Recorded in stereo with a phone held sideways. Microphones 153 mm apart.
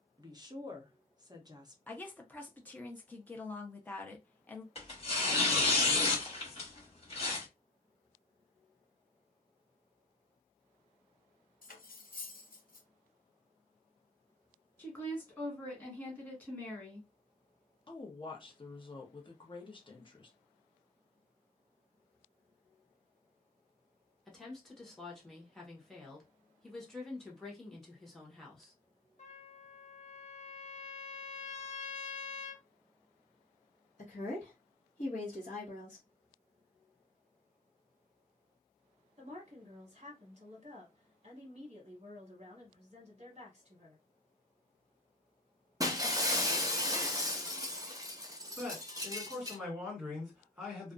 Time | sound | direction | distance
0.2 | a woman speaking | 25° right (ahead or behind) | 0.6 m
1.9 | a woman speaking | 10° left (ahead or behind) | 0.6 m
4.8 | tearing paper | 40° left (ahead or behind) | 1.4 m
11.6 | cutlery clinking | 70° left (ahead or behind) | 0.5 m
14.8 | a woman speaking | 15° left (ahead or behind) | 1.2 m
17.9 | a woman speaking | 35° left (ahead or behind) | 0.7 m
24.3 | a woman speaking | centre (ahead or behind) | 0.9 m
29.2 | a trumpet | 45° left (ahead or behind) | 0.5 m
34.0 | a woman speaking | 50° left (ahead or behind) | 1.1 m
39.2 | a woman speaking | 45° right (ahead or behind) | 0.9 m
45.8 | breaking glass | 25° right (ahead or behind) | 0.5 m
48.6 | a man speaking | centre (ahead or behind) | 1.4 m